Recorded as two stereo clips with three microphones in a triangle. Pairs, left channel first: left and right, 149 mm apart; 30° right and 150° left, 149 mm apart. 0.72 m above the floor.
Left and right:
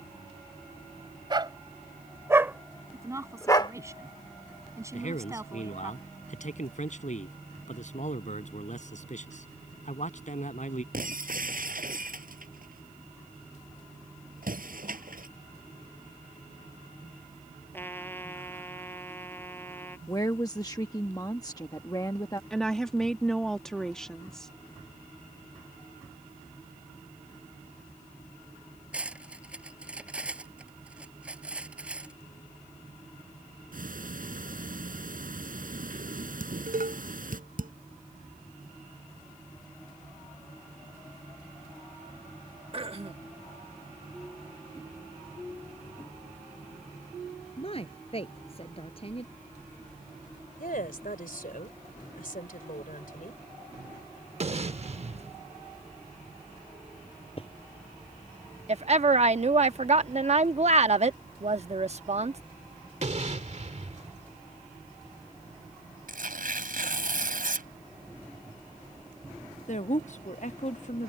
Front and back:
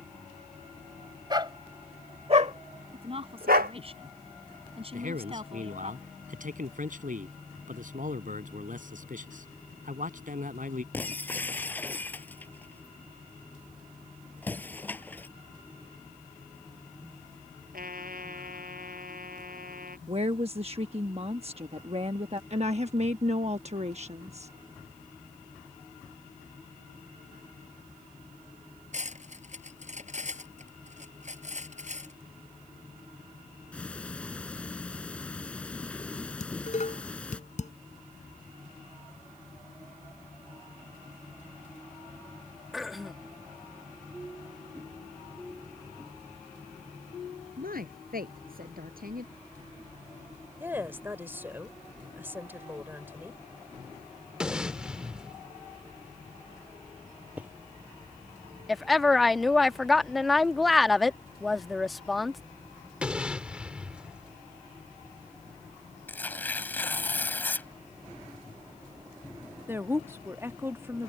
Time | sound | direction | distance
1.3 | a dog barking | 150° right | ?
2.9 | a woman speaking | 160° right | ?
4.9 | a man speaking | 125° left | ?
10.9 | breaking glass | 110° right | ?
17.7 | a trumpet | 165° left | ?
20.1 | a woman speaking | 145° left | ?
22.5 | a woman speaking | 175° left | ?
28.9 | cutlery clinking | 170° right | ?
33.7 | ticking | 110° right | ?
36.4 | dishes clattering | 65° right | ?
42.7 | throat clearing | 120° right | ?
47.6 | a woman speaking | 140° left | ?
50.6 | a woman speaking | 75° left | ?
54.4 | an explosion | 125° right | ?
57.4 | footsteps | 75° left | ?
58.7 | a woman speaking | 120° right | ?
63.0 | an explosion | 125° right | ?
66.1 | tearing paper | 105° right | ?
69.7 | a woman speaking | 80° left | ?